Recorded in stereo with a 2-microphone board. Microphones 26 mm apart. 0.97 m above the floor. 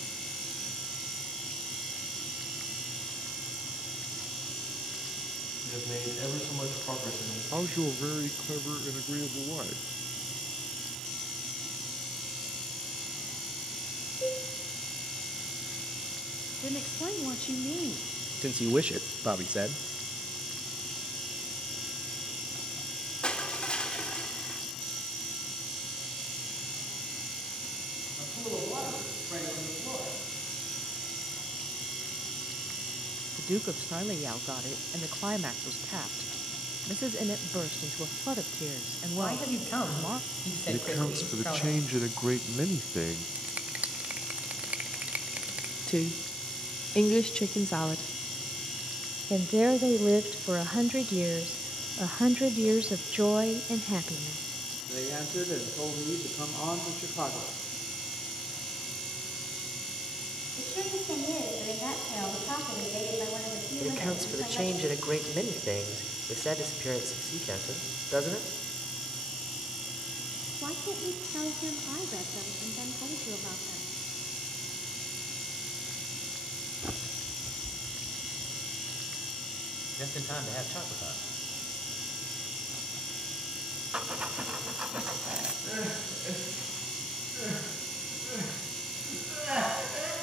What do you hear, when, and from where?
5.7 s a man speaking: 80° left, 7.5 m
7.5 s a man speaking: 40° right (ahead or behind), 0.9 m
14.2 s a cowbell: 75° left (ahead or behind), 7.5 m
16.6 s a woman speaking: 45° left (ahead or behind), 2 m
18.4 s a man speaking: 50° right (ahead or behind), 0.8 m
23.2 s crushing: 40° left (ahead or behind), 2.5 m
28.2 s a man speaking: 45° right (ahead or behind), 8.5 m
33.4 s a woman speaking: 60° right (ahead or behind), 0.6 m
39.2 s a woman speaking: 70° left (ahead or behind), 4.5 m
40.7 s a man speaking: 10° right (ahead or behind), 0.5 m
43.4 s a finger snap: 70° right (ahead or behind), 1.7 m
45.9 s a woman speaking: 30° left (ahead or behind), 0.7 m
49.3 s a woman speaking: 50° right (ahead or behind), 0.8 m
54.9 s a man speaking: 20° left (ahead or behind), 3 m
60.6 s a woman speaking: 85° left, 9 m
63.8 s a man speaking: 5° right (ahead or behind), 3 m
70.6 s a woman speaking: 65° right (ahead or behind), 2.5 m
76.8 s a bird: 45° right (ahead or behind), 2 m
80.0 s a man speaking: 85° left, 4 m
83.9 s breathing: 40° right (ahead or behind), 1.6 m
85.6 s crying: 40° right (ahead or behind), 9.5 m